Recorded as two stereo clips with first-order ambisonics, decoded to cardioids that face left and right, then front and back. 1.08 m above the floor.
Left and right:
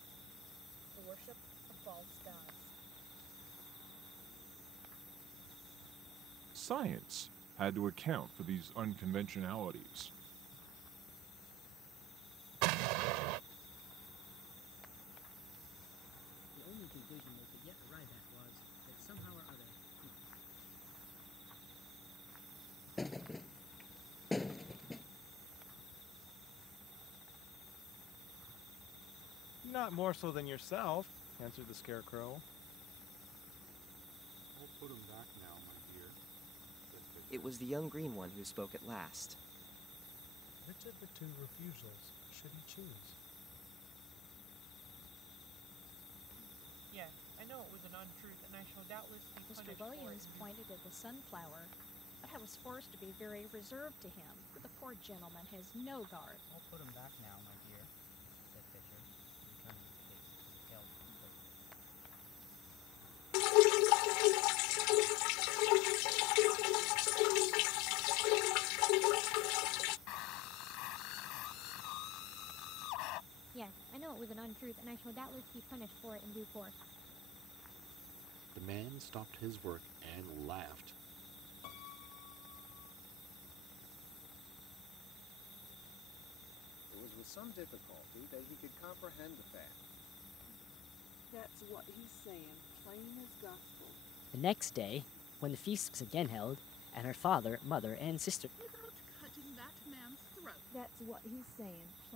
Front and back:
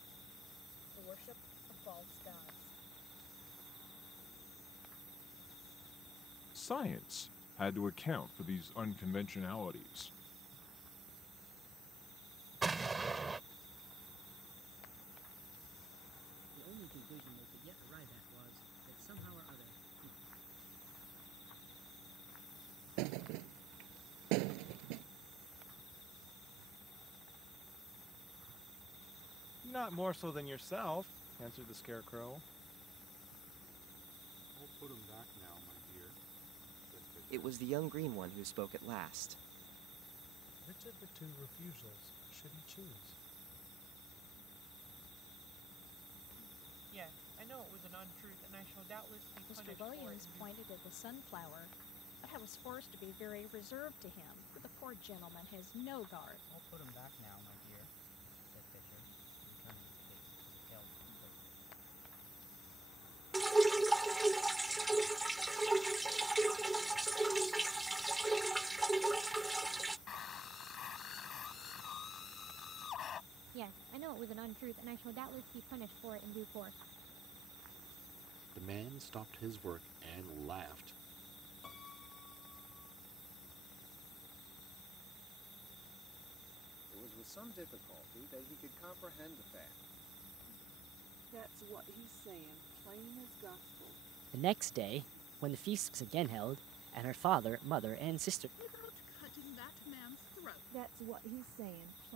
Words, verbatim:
the worship of false gods. Science had to account for these unconventionalities. The only conclusion they could yet arrive at was that somehow or other... Not more so than yourself, answered the Scarecrow. I'll put him back now, my dear. It was the young green one who spoke at last. Which of the two refusals should he choose? Yes, I know it was an untruth, and I shall doubtless be punished for it. Mister Williams pointed at the sunflower, but I was forced to be very reserved to him, for the poor gentleman has no guard. I'll put him back now, my dear, said Fisher, returning the case to the tail of the book. Yes, I know it was an untruth, and I shall doubtless be punished for it in due course. The man stopped his work and laughed. It was with some difficulty that he could comprehend the fact. That's what he's saying, plain as gospel. The next day, when the feast was again held, and her father, mother, and sister... Without cutting that man's throat. That's what he's saying,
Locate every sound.
1.0 s a woman speaking: 45° right
6.5 s a man speaking: 60° right
12.6 s an explosion: 100° right
16.6 s a man speaking: 135° left
19.2 s a thud: 30° right
23.0 s a thud: 175° left
29.6 s a man speaking: 85° left
34.5 s a man speaking: 105° right
37.3 s a man speaking: 175° right
40.6 s a man speaking: 70° left
46.9 s a woman speaking: 115° right
49.5 s a woman speaking: 10° left
56.5 s a man speaking: 40° left
63.3 s dripping: 95° left
70.1 s a scream: 60° left
73.5 s a woman speaking: 175° right
78.5 s a man speaking: 120° right
81.6 s a piano: 70° left
86.9 s a man speaking: 90° left
91.3 s a woman speaking: 120° left
94.3 s a man speaking: 145° left
98.6 s a woman speaking: 5° right
100.7 s a woman speaking: 175° left